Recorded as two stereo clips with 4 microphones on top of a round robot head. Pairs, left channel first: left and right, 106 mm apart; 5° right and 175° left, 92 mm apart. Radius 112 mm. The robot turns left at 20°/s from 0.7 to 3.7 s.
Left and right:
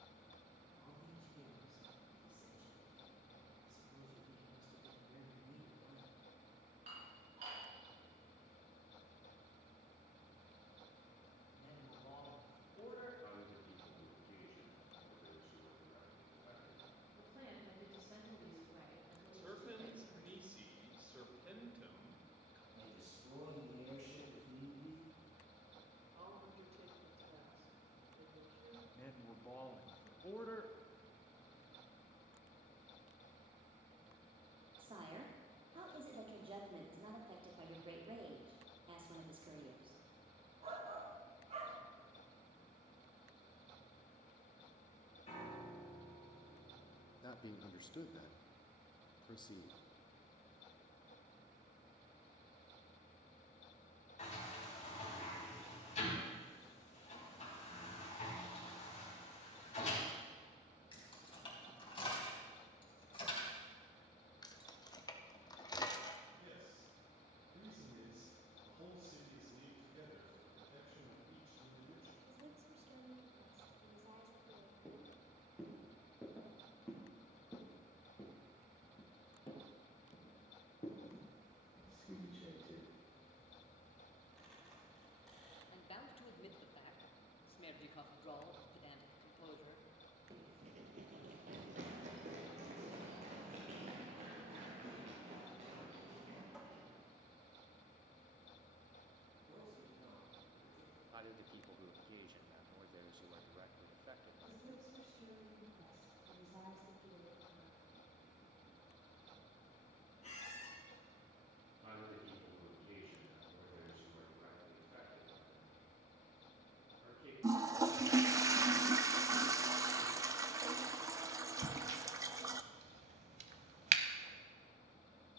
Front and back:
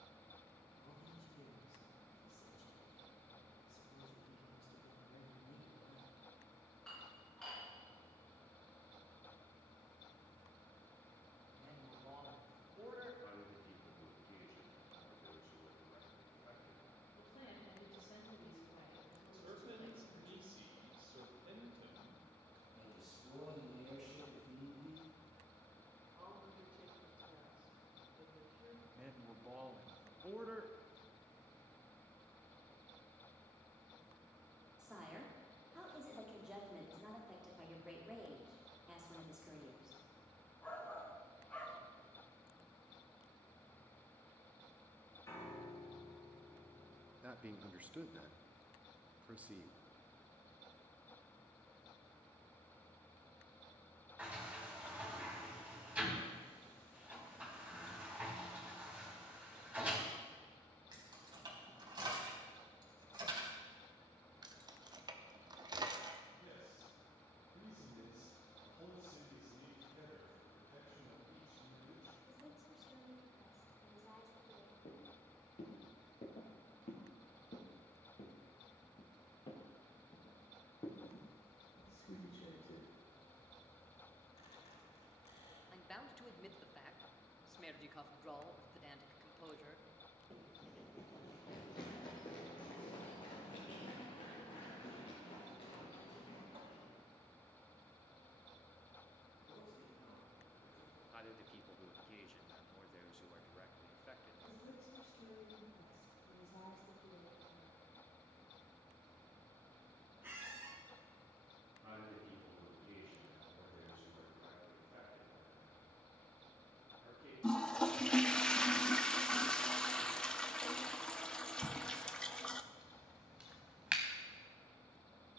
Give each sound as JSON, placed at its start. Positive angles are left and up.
{"t": 0.8, "sound": "a man speaking", "azimuth_deg": 20, "distance_m": 6.0}
{"t": 6.9, "sound": "dishes clattering", "azimuth_deg": -90, "distance_m": 5.5}
{"t": 11.6, "sound": "a man speaking", "azimuth_deg": 115, "distance_m": 4.0}
{"t": 13.2, "sound": "a man speaking", "azimuth_deg": 45, "distance_m": 4.0}
{"t": 17.2, "sound": "a woman speaking", "azimuth_deg": -30, "distance_m": 4.5}
{"t": 19.3, "sound": "a man speaking", "azimuth_deg": -165, "distance_m": 2.5}
{"t": 22.7, "sound": "a man speaking", "azimuth_deg": -100, "distance_m": 4.0}
{"t": 26.1, "sound": "a woman speaking", "azimuth_deg": -110, "distance_m": 1.9}
{"t": 28.9, "sound": "a man speaking", "azimuth_deg": 115, "distance_m": 1.2}
{"t": 34.8, "sound": "a woman speaking", "azimuth_deg": -105, "distance_m": 1.9}
{"t": 40.6, "sound": "a shout", "azimuth_deg": -80, "distance_m": 1.7}
{"t": 45.3, "sound": "a piano", "azimuth_deg": 55, "distance_m": 4.5}
{"t": 47.2, "sound": "a man speaking", "azimuth_deg": 105, "distance_m": 0.9}
{"t": 54.2, "sound": "a sliding door", "azimuth_deg": 95, "distance_m": 5.0}
{"t": 60.9, "sound": "keys jangling", "azimuth_deg": 130, "distance_m": 3.5}
{"t": 64.4, "sound": "keys jangling", "azimuth_deg": 140, "distance_m": 1.2}
{"t": 66.4, "sound": "a man speaking", "azimuth_deg": -125, "distance_m": 4.0}
{"t": 72.3, "sound": "a woman speaking", "azimuth_deg": -100, "distance_m": 2.5}
{"t": 74.8, "sound": "footsteps", "azimuth_deg": -10, "distance_m": 4.5}
{"t": 81.0, "sound": "a squeak", "azimuth_deg": 0, "distance_m": 5.0}
{"t": 85.7, "sound": "a man speaking", "azimuth_deg": 80, "distance_m": 1.4}
{"t": 90.3, "sound": "running footsteps", "azimuth_deg": -140, "distance_m": 0.6}
{"t": 96.5, "sound": "a cupboard door", "azimuth_deg": -175, "distance_m": 2.5}
{"t": 99.4, "sound": "a man speaking", "azimuth_deg": -60, "distance_m": 5.0}
{"t": 101.1, "sound": "a man speaking", "azimuth_deg": -90, "distance_m": 1.0}
{"t": 104.4, "sound": "a woman speaking", "azimuth_deg": -30, "distance_m": 6.0}
{"t": 110.2, "sound": "a squeak", "azimuth_deg": 105, "distance_m": 3.5}
{"t": 111.8, "sound": "a man speaking", "azimuth_deg": -120, "distance_m": 5.5}
{"t": 117.4, "sound": "a toilet flushing", "azimuth_deg": -80, "distance_m": 0.7}
{"t": 121.6, "sound": "a crack", "azimuth_deg": -105, "distance_m": 0.6}